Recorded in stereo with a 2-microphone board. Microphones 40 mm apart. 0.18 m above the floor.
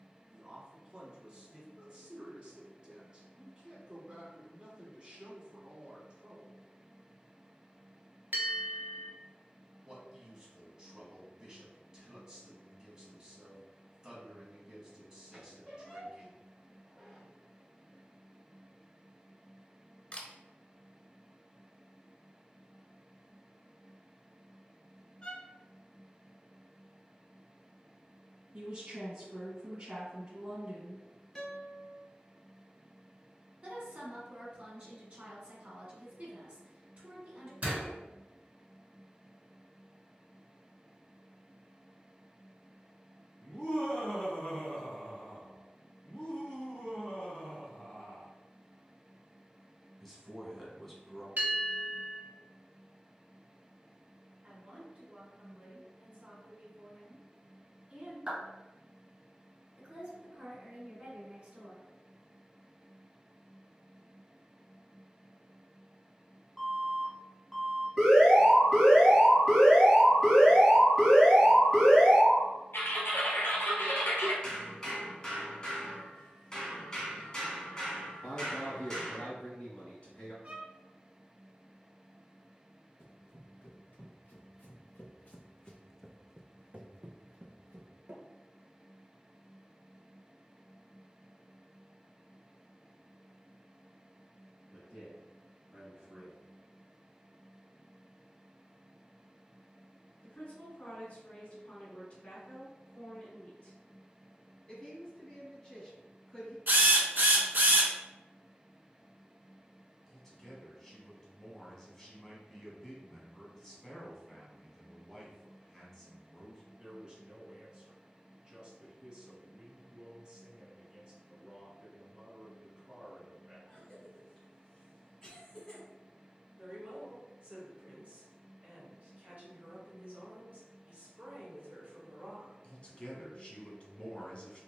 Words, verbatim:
The awful plunge was stiff. But seriously, Dent, you can't go back with nothing to show for all our trouble. What useful trouble Bishop Tillotson gives himself, thundering against incessant drinking. He was transferred from Chatham to London. Let us sum up what our plunge into child psychology has given us. Toward the under... His forehead was broken. I wanted to walk humbly and softly before him. And the clothes for the cart are in your bedroom next door. By God, here, can I bring me money to pay up? Dead. I'm free. The principal products raised upon it were tobacco, corn, and wheat. If he was to be a magician, could he? Altogether, she looked more as if she might be a big member of the Sparrow family than the wife of handsome Rosewood. There was no answer, just the hiss of wind-blown sand against the rock and the mutter of the car in the back. Very well, said the prince, and catching her up in his arms, he sprang with her from the rock. Altogether, she looked more as if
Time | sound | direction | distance
0.3 | a man speaking | 25° right (ahead or behind) | 1.1 m
1.8 | a woman speaking | 30° right (ahead or behind) | 1.4 m
8.3 | a bell | 60° right (ahead or behind) | 0.6 m
9.8 | a man speaking | 20° right (ahead or behind) | 1.0 m
15.3 | a squeak | 10° right (ahead or behind) | 1.4 m
20.1 | a camera shutter | 35° left (ahead or behind) | 0.7 m
25.2 | a violin | 30° left (ahead or behind) | 0.8 m
28.5 | a woman speaking | 25° right (ahead or behind) | 1.1 m
31.4 | a guitar | 15° left (ahead or behind) | 1.1 m
33.6 | a woman speaking | 40° right (ahead or behind) | 1.4 m
37.6 | a door slam | 35° right (ahead or behind) | 1.8 m
43.4 | laughter | 20° left (ahead or behind) | 1.6 m
50.0 | a man speaking | 5° left (ahead or behind) | 1.1 m
51.4 | a bell | 50° right (ahead or behind) | 1.2 m
54.4 | a woman speaking | 30° right (ahead or behind) | 1.7 m
58.3 | a clap | 30° right (ahead or behind) | 1.8 m
59.8 | a woman speaking | 40° right (ahead or behind) | 1.4 m
66.6 | an alarm | centre (ahead or behind) | 1.2 m
68.0 | an alarm | 5° right (ahead or behind) | 1.9 m
72.7 | typing on a keyboard | 70° left (ahead or behind) | 1.8 m
74.4 | hammering | 20° left (ahead or behind) | 1.2 m
78.2 | a man speaking | 30° left (ahead or behind) | 1.6 m
80.4 | a violin | 40° right (ahead or behind) | 1.3 m
83.0 | running footsteps | 70° left (ahead or behind) | 1.6 m
88.1 | tapping | 70° right (ahead or behind) | 1.2 m
94.7 | a man speaking | 15° right (ahead or behind) | 1.4 m
100.2 | a woman speaking | 35° left (ahead or behind) | 1.7 m
104.7 | a woman speaking | 20° left (ahead or behind) | 1.5 m
106.7 | a drill | 55° right (ahead or behind) | 0.7 m
110.1 | a man speaking | 15° left (ahead or behind) | 1.3 m
116.8 | a man speaking | 25° right (ahead or behind) | 1.8 m
123.7 | a cough | 20° left (ahead or behind) | 1.3 m
126.6 | a woman speaking | 40° right (ahead or behind) | 1.7 m
132.6 | a man speaking | 30° left (ahead or behind) | 1.1 m